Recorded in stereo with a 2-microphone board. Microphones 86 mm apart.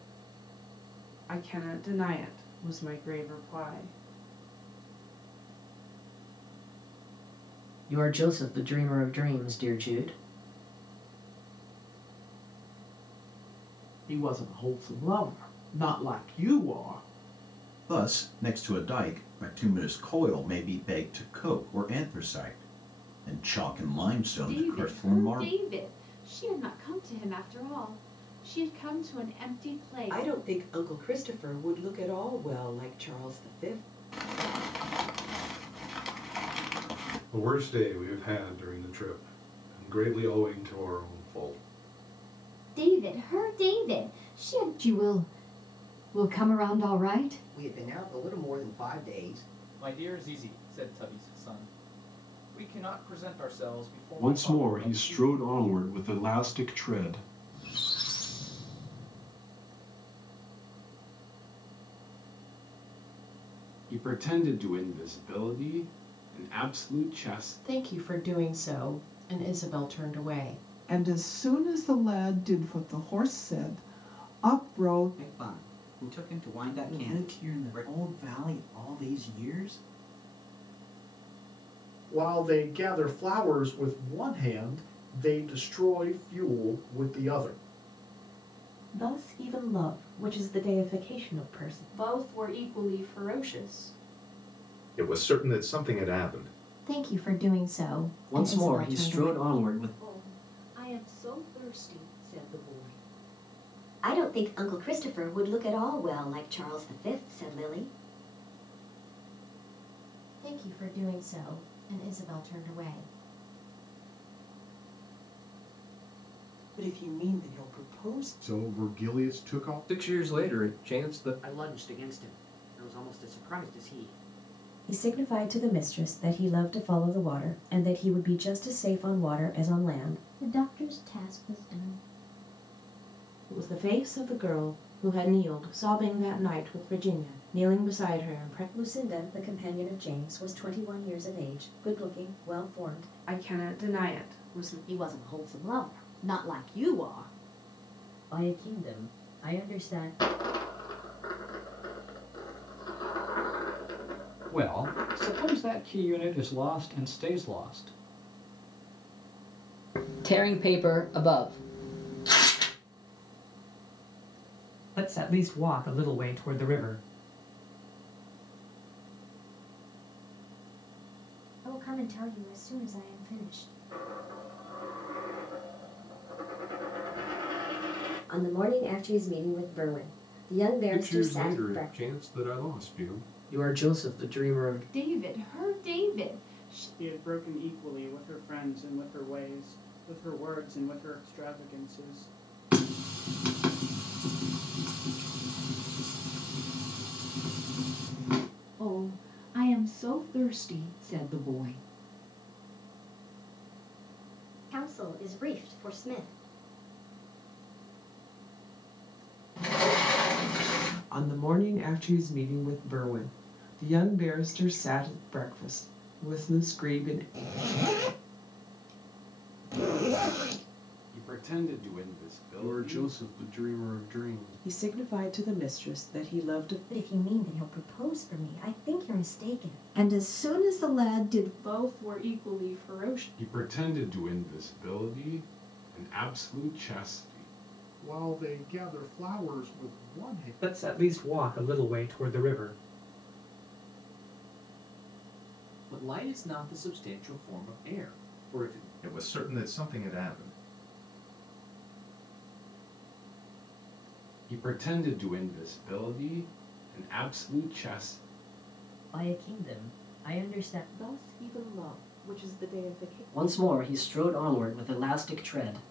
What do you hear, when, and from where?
1.3 s a woman speaking: centre (ahead or behind), 1.4 m
7.9 s a man speaking: 20° right (ahead or behind), 1.2 m
14.1 s a woman speaking: 25° left (ahead or behind), 1.5 m
17.9 s a man speaking: 30° right (ahead or behind), 1.3 m
24.5 s a woman speaking: centre (ahead or behind), 2.0 m
30.1 s a woman speaking: 10° right (ahead or behind), 2.5 m
34.1 s crumpling: centre (ahead or behind), 0.6 m
37.3 s a man speaking: 40° right (ahead or behind), 2.5 m
42.8 s a woman speaking: 30° right (ahead or behind), 1.5 m
44.8 s a woman speaking: 15° left (ahead or behind), 1.1 m
47.5 s a man speaking: 40° right (ahead or behind), 2.5 m
49.8 s a man speaking: 30° right (ahead or behind), 1.4 m
54.2 s a man speaking: 15° left (ahead or behind), 1.2 m
57.5 s a squeak: 80° left, 0.5 m
63.9 s a man speaking: 15° right (ahead or behind), 1.4 m
67.7 s a woman speaking: centre (ahead or behind), 1.4 m
70.9 s a woman speaking: centre (ahead or behind), 1.0 m
75.2 s a man speaking: 10° left (ahead or behind), 1.9 m
76.8 s a man speaking: 15° right (ahead or behind), 1.1 m
82.1 s a man speaking: 15° right (ahead or behind), 2 m
88.9 s a woman speaking: centre (ahead or behind), 1.9 m
91.9 s a woman speaking: 15° left (ahead or behind), 1.6 m
95.0 s a man speaking: 25° right (ahead or behind), 2.5 m
96.9 s a woman speaking: 10° left (ahead or behind), 1.0 m
98.3 s a man speaking: centre (ahead or behind), 1.4 m
100.0 s a woman speaking: 40° right (ahead or behind), 2.5 m
104.0 s a woman speaking: 10° left (ahead or behind), 1.5 m
110.4 s a woman speaking: 40° right (ahead or behind), 2.5 m
116.8 s a woman speaking: 45° right (ahead or behind), 2 m
118.4 s a man speaking: 25° right (ahead or behind), 1.3 m
119.9 s a man speaking: 5° right (ahead or behind), 1.5 m
121.4 s a man speaking: 5° right (ahead or behind), 2.5 m
124.9 s a woman speaking: 25° left (ahead or behind), 1.1 m
130.4 s a woman speaking: 40° left (ahead or behind), 1.3 m
133.5 s a woman speaking: 5° right (ahead or behind), 2 m
138.7 s a woman speaking: 15° right (ahead or behind), 1.7 m
143.3 s a woman speaking: 15° right (ahead or behind), 1.5 m
144.9 s a woman speaking: 5° right (ahead or behind), 1.4 m
148.3 s a man speaking: 35° left (ahead or behind), 1.2 m
150.2 s a dropped coin: 60° left (ahead or behind), 1.0 m
154.5 s a man speaking: 5° right (ahead or behind), 1.2 m
159.9 s tearing paper: 55° left (ahead or behind), 0.6 m
165.0 s a man speaking: 30° left (ahead or behind), 1.1 m
171.6 s a woman speaking: 40° right (ahead or behind), 2.5 m
173.9 s a dropped coin: 60° right (ahead or behind), 1.2 m
178.3 s a woman speaking: 30° left (ahead or behind), 1.4 m
180.9 s a man speaking: 5° right (ahead or behind), 1.8 m
183.5 s a man speaking: 5° right (ahead or behind), 2 m
184.9 s a woman speaking: 10° right (ahead or behind), 1.4 m
187.0 s a man speaking: 35° left (ahead or behind), 1.3 m
192.7 s a running tap: 15° right (ahead or behind), 1.1 m
198.8 s a woman speaking: 25° right (ahead or behind), 2.5 m
204.7 s a woman speaking: 5° right (ahead or behind), 1.9 m
209.6 s a sliding door: 15° left (ahead or behind), 0.9 m
211.1 s a woman speaking: 15° left (ahead or behind), 1.2 m
217.3 s a zipper: 40° right (ahead or behind), 0.8 m
221.1 s a man speaking: 30° right (ahead or behind), 1.1 m
222.6 s a man speaking: 10° right (ahead or behind), 1.0 m
224.7 s a woman speaking: 5° right (ahead or behind), 1.4 m
226.9 s a woman speaking: 25° left (ahead or behind), 1.1 m
229.9 s a woman speaking: centre (ahead or behind), 2.5 m
231.6 s a woman speaking: 20° right (ahead or behind), 2.5 m
233.4 s a man speaking: 10° left (ahead or behind), 1.4 m
238.0 s a man speaking: 40° right (ahead or behind), 1.8 m
240.6 s a man speaking: 25° right (ahead or behind), 2 m
245.9 s a man speaking: 30° right (ahead or behind), 2.0 m
249.0 s a man speaking: 45° right (ahead or behind), 2.5 m
254.5 s a man speaking: 20° left (ahead or behind), 1.6 m
259.1 s a man speaking: 20° left (ahead or behind), 1.2 m
260.9 s a woman speaking: 20° right (ahead or behind), 2 m
263.3 s a man speaking: 15° right (ahead or behind), 1.4 m